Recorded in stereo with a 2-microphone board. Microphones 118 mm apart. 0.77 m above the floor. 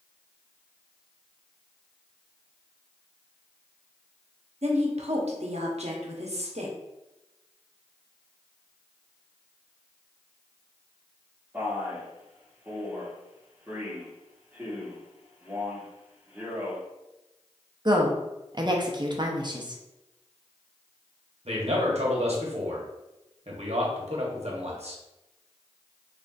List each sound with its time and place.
4.6 s a woman speaking: 65° right (ahead or behind), 0.9 m
11.5 s a man speaking: 20° right (ahead or behind), 1.3 m
17.9 s a woman speaking: 40° right (ahead or behind), 0.6 m
21.4 s a man speaking: 65° right (ahead or behind), 1.1 m